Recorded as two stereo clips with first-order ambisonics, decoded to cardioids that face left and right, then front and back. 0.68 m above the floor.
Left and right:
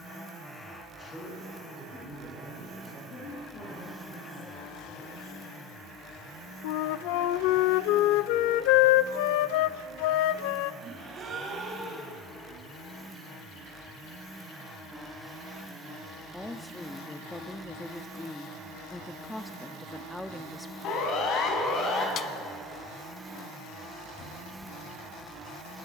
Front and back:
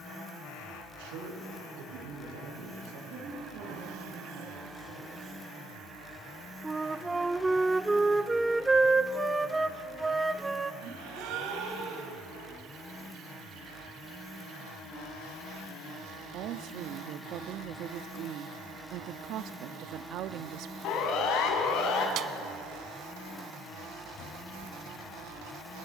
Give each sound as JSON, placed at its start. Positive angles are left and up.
{"t": 0.9, "sound": "a man speaking", "azimuth_deg": 170, "distance_m": 9.0}
{"t": 3.1, "sound": "a woman speaking", "azimuth_deg": 140, "distance_m": 8.5}
{"t": 6.6, "sound": "a flute", "azimuth_deg": 95, "distance_m": 0.6}
{"t": 10.8, "sound": "a gasp", "azimuth_deg": -160, "distance_m": 4.5}
{"t": 16.3, "sound": "a woman speaking", "azimuth_deg": 170, "distance_m": 0.8}
{"t": 20.8, "sound": "a siren", "azimuth_deg": 45, "distance_m": 4.5}
{"t": 22.2, "sound": "a snare drum", "azimuth_deg": 140, "distance_m": 1.1}
{"t": 24.2, "sound": "a cupboard door", "azimuth_deg": 40, "distance_m": 4.0}